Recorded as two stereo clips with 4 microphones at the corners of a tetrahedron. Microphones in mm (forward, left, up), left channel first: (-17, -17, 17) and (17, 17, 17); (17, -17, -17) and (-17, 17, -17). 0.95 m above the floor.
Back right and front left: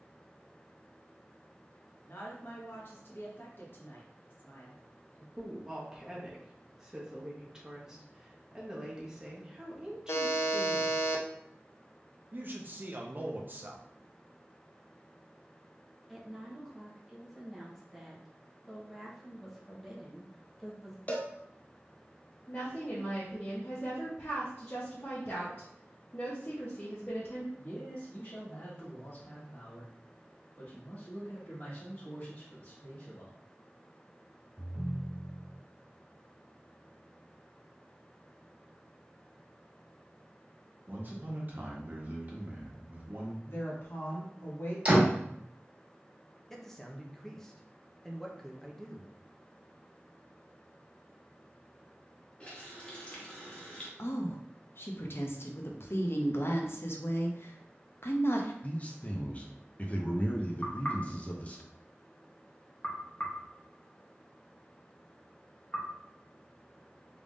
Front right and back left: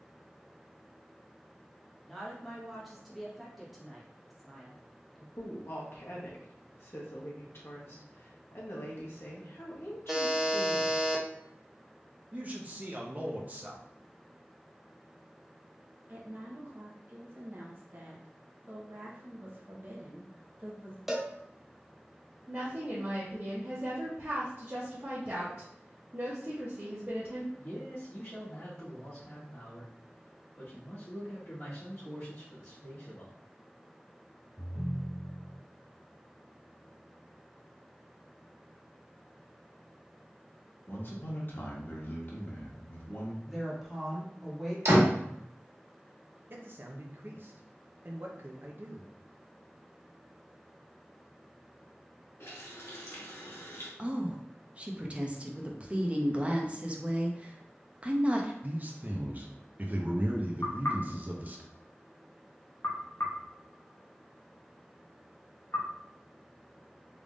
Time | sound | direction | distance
2.1 | a woman speaking | 140° right | 1.1 m
5.3 | a woman speaking | 30° right | 1.1 m
10.1 | a buzzer | 140° right | 0.5 m
12.3 | a man speaking | 85° left | 0.6 m
16.1 | a woman speaking | 140° left | 0.9 m
21.1 | a cowbell | 145° right | 0.6 m
22.5 | a woman speaking | straight behind | 1.0 m
27.6 | a man speaking | 90° right | 1.5 m
34.6 | a ringtone | 20° right | 1.7 m
40.9 | a man speaking | 5° right | 1.1 m
43.4 | a woman speaking | 140° right | 1.2 m
44.9 | a door slam | 105° left | 1.4 m
46.5 | a man speaking | 145° left | 0.6 m
52.4 | a running tap | 70° right | 1.1 m
54.0 | a woman speaking | 165° right | 0.6 m
58.6 | a man speaking | 175° left | 0.7 m
60.6 | knocking | 75° right | 0.9 m